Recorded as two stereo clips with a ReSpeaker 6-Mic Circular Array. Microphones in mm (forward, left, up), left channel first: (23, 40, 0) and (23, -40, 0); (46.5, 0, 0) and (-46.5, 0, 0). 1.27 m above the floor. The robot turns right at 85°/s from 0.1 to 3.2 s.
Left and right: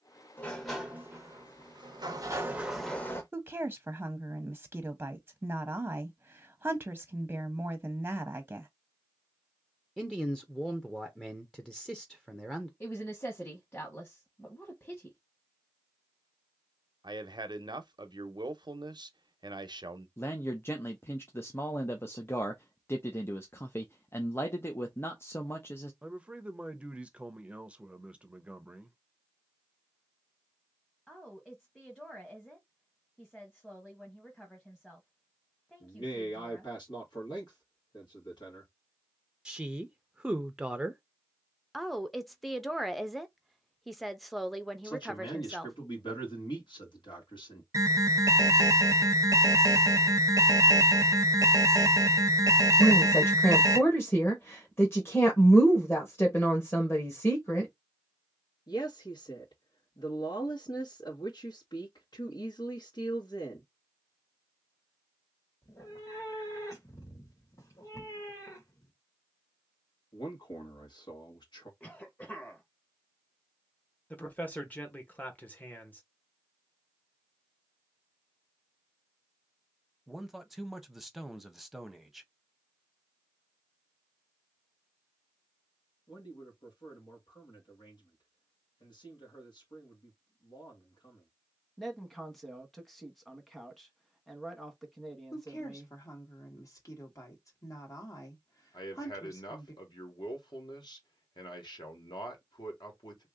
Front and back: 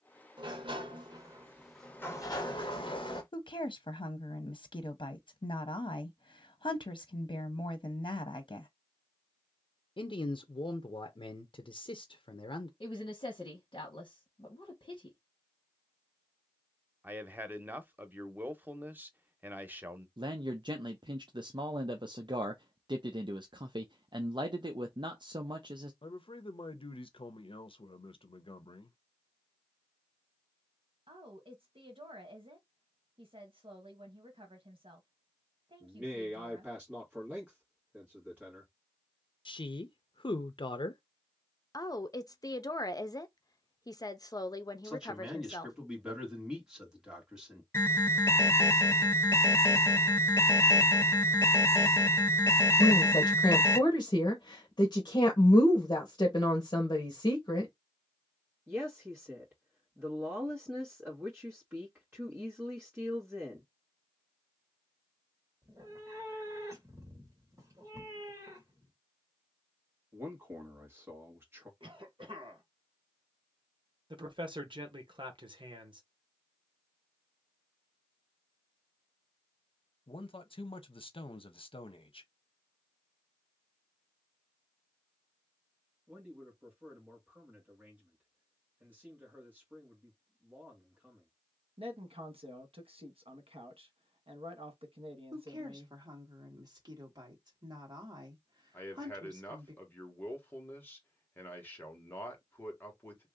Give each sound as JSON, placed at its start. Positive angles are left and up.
{"t": 0.4, "sound": "a sliding door", "azimuth_deg": 155, "distance_m": 1.0}
{"t": 3.3, "sound": "a woman speaking", "azimuth_deg": -25, "distance_m": 0.7}
{"t": 10.0, "sound": "a man speaking", "azimuth_deg": 5, "distance_m": 0.6}
{"t": 12.8, "sound": "a woman speaking", "azimuth_deg": 25, "distance_m": 1.2}
{"t": 17.0, "sound": "a man speaking", "azimuth_deg": -110, "distance_m": 0.7}
{"t": 20.2, "sound": "a man speaking", "azimuth_deg": 145, "distance_m": 0.6}
{"t": 26.0, "sound": "a man speaking", "azimuth_deg": -15, "distance_m": 0.6}
{"t": 31.1, "sound": "a woman speaking", "azimuth_deg": 175, "distance_m": 1.2}
{"t": 35.8, "sound": "a man speaking", "azimuth_deg": 105, "distance_m": 1.6}
{"t": 39.5, "sound": "a woman speaking", "azimuth_deg": -10, "distance_m": 0.5}
{"t": 41.7, "sound": "a woman speaking", "azimuth_deg": 0, "distance_m": 0.6}
{"t": 44.8, "sound": "a man speaking", "azimuth_deg": 95, "distance_m": 2.0}
{"t": 47.7, "sound": "an alarm", "azimuth_deg": -55, "distance_m": 0.6}
{"t": 52.8, "sound": "a woman speaking", "azimuth_deg": 30, "distance_m": 1.1}
{"t": 58.7, "sound": "a woman speaking", "azimuth_deg": 110, "distance_m": 1.7}
{"t": 65.6, "sound": "a cat meowing", "azimuth_deg": 130, "distance_m": 1.6}
{"t": 70.1, "sound": "a man speaking", "azimuth_deg": 115, "distance_m": 1.6}
{"t": 71.8, "sound": "a cough", "azimuth_deg": 155, "distance_m": 1.4}
{"t": 74.1, "sound": "a man speaking", "azimuth_deg": 160, "distance_m": 1.2}
{"t": 80.1, "sound": "a man speaking", "azimuth_deg": 0, "distance_m": 0.8}
{"t": 86.1, "sound": "a man speaking", "azimuth_deg": 105, "distance_m": 1.7}
{"t": 91.8, "sound": "a man speaking", "azimuth_deg": 175, "distance_m": 1.2}
{"t": 95.3, "sound": "a woman speaking", "azimuth_deg": 135, "distance_m": 1.6}
{"t": 98.7, "sound": "a man speaking", "azimuth_deg": 70, "distance_m": 1.4}